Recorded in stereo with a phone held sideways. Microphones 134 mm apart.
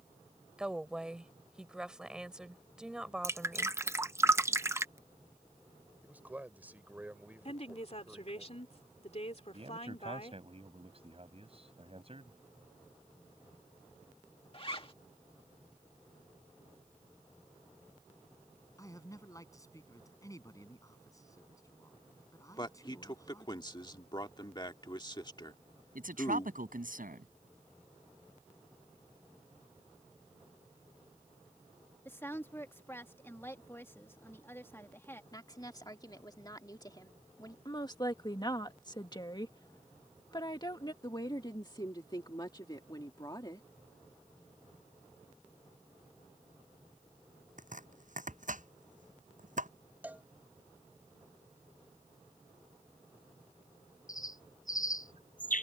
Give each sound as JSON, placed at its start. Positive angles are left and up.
{"t": 0.6, "sound": "a woman speaking", "side_deg": -5}
{"t": 3.2, "sound": "dripping", "side_deg": -20}
{"t": 6.0, "sound": "a man speaking", "side_deg": -10}
{"t": 7.5, "sound": "a woman speaking", "side_deg": 50}
{"t": 9.5, "sound": "a man speaking", "side_deg": -45}
{"t": 14.5, "sound": "a zipper", "side_deg": 40}
{"t": 18.8, "sound": "a man speaking", "side_deg": 25}
{"t": 22.6, "sound": "a man speaking", "side_deg": 30}
{"t": 25.9, "sound": "a man speaking", "side_deg": -80}
{"t": 32.0, "sound": "a woman speaking", "side_deg": 15}
{"t": 35.3, "sound": "a woman speaking", "side_deg": 25}
{"t": 37.6, "sound": "a woman speaking", "side_deg": 30}
{"t": 41.0, "sound": "a woman speaking", "side_deg": 30}
{"t": 47.6, "sound": "chopping", "side_deg": -65}
{"t": 50.0, "sound": "a cowbell", "side_deg": -10}
{"t": 54.1, "sound": "a bird", "side_deg": 70}